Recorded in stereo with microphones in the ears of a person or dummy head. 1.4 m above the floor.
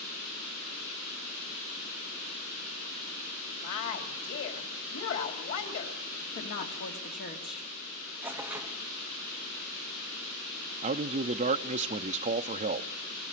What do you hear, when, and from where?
3.6 s a woman speaking: 70° left (ahead or behind), 3 m
6.3 s a woman speaking: 50° left (ahead or behind), 2.5 m
8.2 s tearing paper: 5° right (ahead or behind), 1.5 m
10.8 s a man speaking: 35° right (ahead or behind), 0.5 m